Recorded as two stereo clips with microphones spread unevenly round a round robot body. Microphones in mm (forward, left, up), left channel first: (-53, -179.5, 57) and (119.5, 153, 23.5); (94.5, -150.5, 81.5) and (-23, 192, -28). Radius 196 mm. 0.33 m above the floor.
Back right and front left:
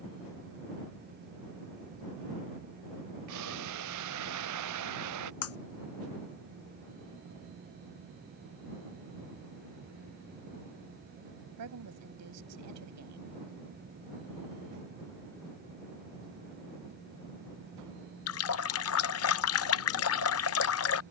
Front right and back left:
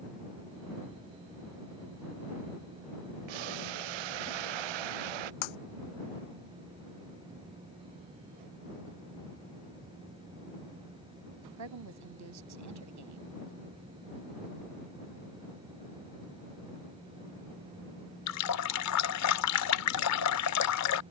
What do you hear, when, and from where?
3.3 s boiling: 110° left
5.4 s breaking glass: 65° right
11.6 s a woman speaking: 100° left
18.3 s a running tap: 105° right